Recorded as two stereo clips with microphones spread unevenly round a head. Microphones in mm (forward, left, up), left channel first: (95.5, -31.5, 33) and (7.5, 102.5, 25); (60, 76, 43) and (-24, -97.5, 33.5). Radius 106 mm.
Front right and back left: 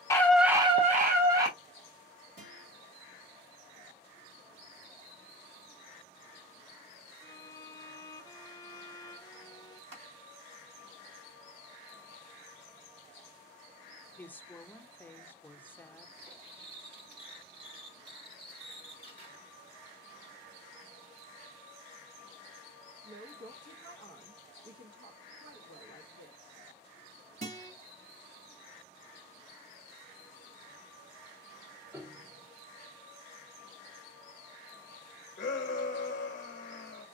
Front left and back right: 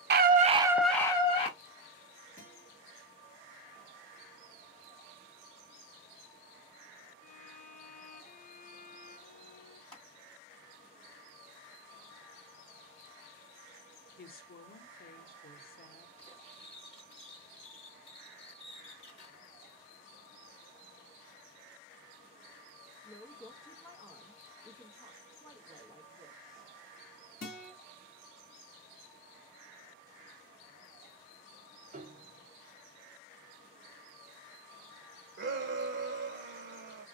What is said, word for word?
His swollen face was sad. No, don't take my arm. We can talk quite well like this.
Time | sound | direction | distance
0.1 | a scream | 130° right | 0.7 m
2.4 | a guitar | 145° left | 2.5 m
7.2 | a violin | 10° left | 0.6 m
9.9 | crushing | 130° left | 1.7 m
14.2 | a woman speaking | 25° left | 0.6 m
16.2 | cutlery clinking | 125° left | 3.5 m
23.0 | a woman speaking | 140° left | 0.8 m
27.4 | a guitar | 105° left | 1.7 m
31.9 | a piano | 165° right | 0.8 m
35.4 | a shout | 100° right | 0.5 m